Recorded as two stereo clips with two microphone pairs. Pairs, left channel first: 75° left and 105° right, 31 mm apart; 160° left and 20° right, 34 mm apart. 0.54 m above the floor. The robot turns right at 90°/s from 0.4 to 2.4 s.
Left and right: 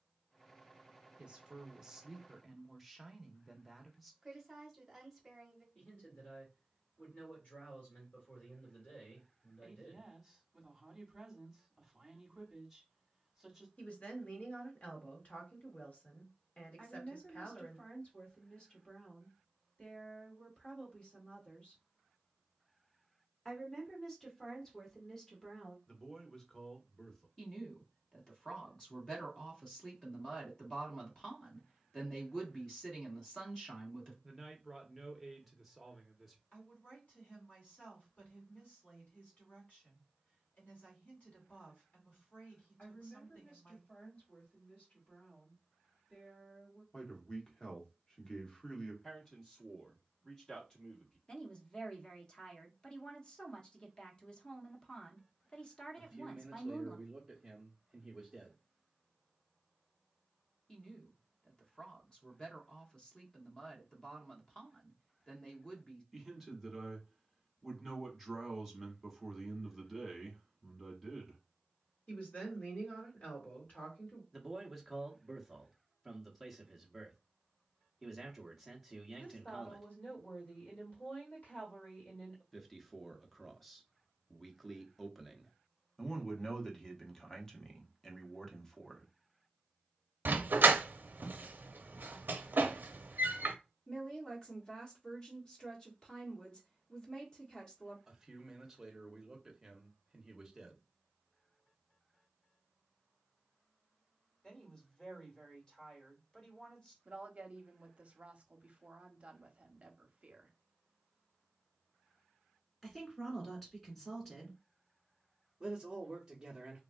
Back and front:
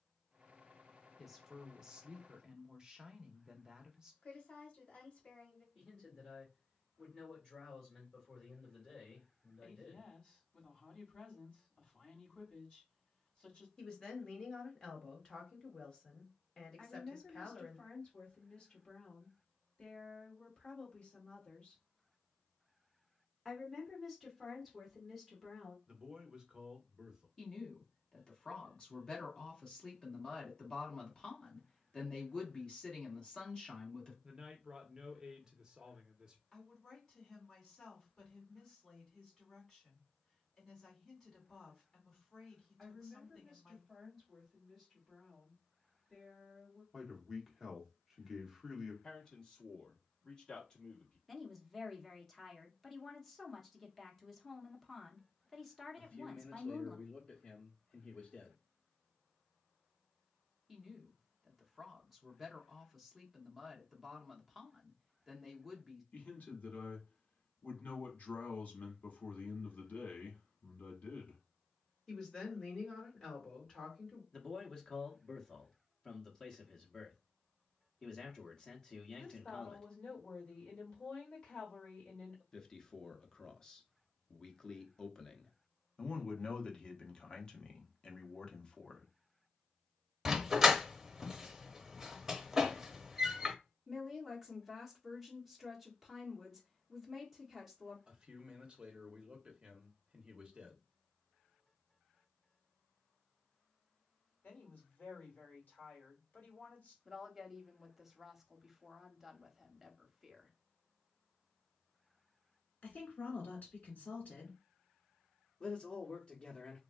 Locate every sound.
1.2 s a woman speaking: 115° right, 0.7 m; by 4.1 s 5° right, 0.7 m
4.2 s a woman speaking: 165° left, 1.4 m
5.8 s a man speaking: 90° left, 1.9 m
9.6 s a woman speaking: 165° left, 1.4 m
13.8 s a woman speaking: 95° left, 1.2 m
16.8 s a woman speaking: 115° left, 1.3 m
23.4 s a woman speaking: 50° left, 1.1 m
25.9 s a man speaking: 20° left, 0.8 m
27.4 s a woman speaking: 115° left, 1.4 m
34.2 s a man speaking: 15° right, 0.6 m
36.5 s a woman speaking: 80° left, 2.0 m
42.8 s a woman speaking: 75° left, 1.7 m
46.9 s a man speaking: 50° left, 0.9 m
49.0 s a man speaking: 120° left, 1.0 m
51.3 s a woman speaking: 70° left, 0.7 m
56.0 s a man speaking: straight behind, 0.9 m
60.7 s a woman speaking: 60° left, 0.9 m
66.1 s a man speaking: 165° left, 1.4 m
72.1 s a woman speaking: 90° left, 1.8 m
74.3 s a man speaking: 150° left, 0.8 m
79.2 s a woman speaking: 95° left, 1.6 m
82.5 s a man speaking: 150° left, 0.6 m
86.0 s a man speaking: 125° left, 0.7 m
90.2 s a dog barking: 100° right, 0.5 m
93.9 s a woman speaking: 60° left, 1.1 m
98.1 s a man speaking: 25° right, 0.7 m
104.4 s a woman speaking: 140° left, 1.5 m
107.0 s a woman speaking: 95° right, 0.8 m
112.8 s a woman speaking: 155° left, 1.8 m
115.6 s a man speaking: 160° right, 0.8 m